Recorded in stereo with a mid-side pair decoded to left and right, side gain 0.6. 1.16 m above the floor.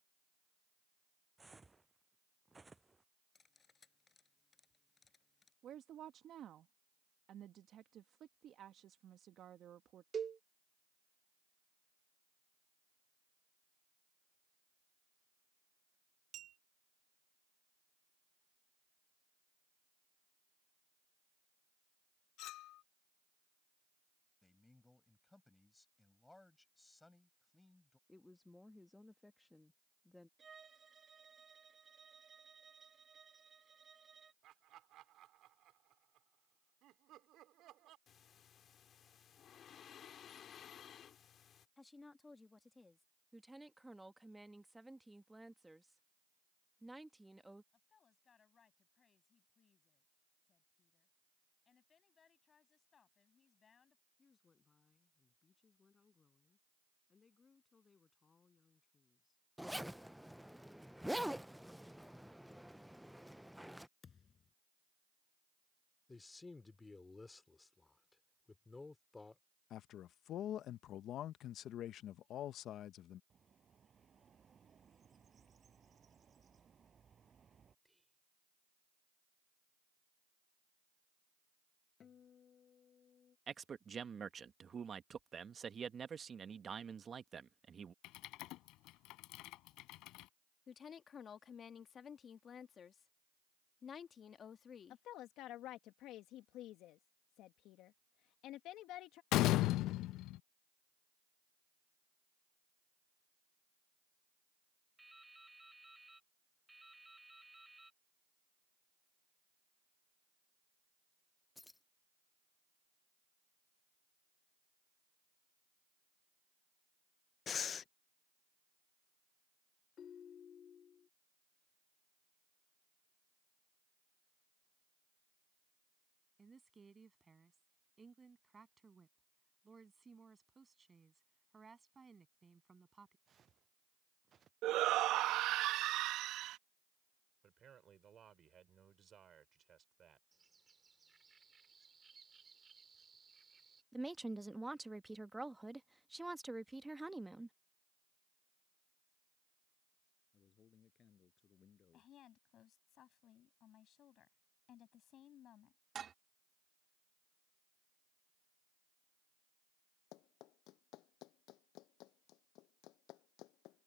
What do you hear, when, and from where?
1.4 s footsteps: 15° right
3.4 s cutlery clinking: 30° left
5.6 s a woman speaking: 50° right
10.1 s a cowbell: 30° right
16.3 s a clink: 55° right
22.4 s a clink: 65° left
24.4 s a man speaking: 10° left
28.1 s a woman speaking: 10° left
30.4 s a violin: 25° right
34.4 s laughter: 60° right
38.1 s breathing: 50° left
41.8 s a woman speaking: 20° left
43.3 s a woman speaking: 5° right
47.7 s a woman speaking: 35° left
54.2 s a woman speaking: 30° left
59.6 s a zipper: straight ahead
64.0 s a thud: 35° left
66.1 s a man speaking: 20° left
69.7 s a man speaking: 55° left
73.3 s a bird: 35° right
77.8 s whispering: straight ahead
82.0 s a guitar: 40° left
83.5 s a man speaking: 35° right
88.0 s typing on a keyboard: 70° left
90.7 s a woman speaking: 40° left
94.9 s a woman speaking: 65° left
99.3 s a door slam: 65° left
105.0 s dripping: 5° right
111.5 s keys jangling: 10° left
117.5 s breathing: 40° left
120.0 s a ringtone: 45° left
126.4 s a woman speaking: 20° right
133.3 s footsteps: 40° right
134.6 s a shout: 65° right
137.4 s a man speaking: 40° right
140.3 s a bird: 25° right
143.9 s a woman speaking: 5° right
150.3 s a man speaking: 40° left
151.9 s a woman speaking: 55° left
155.9 s dishes clattering: 35° right
160.1 s running footsteps: 70° left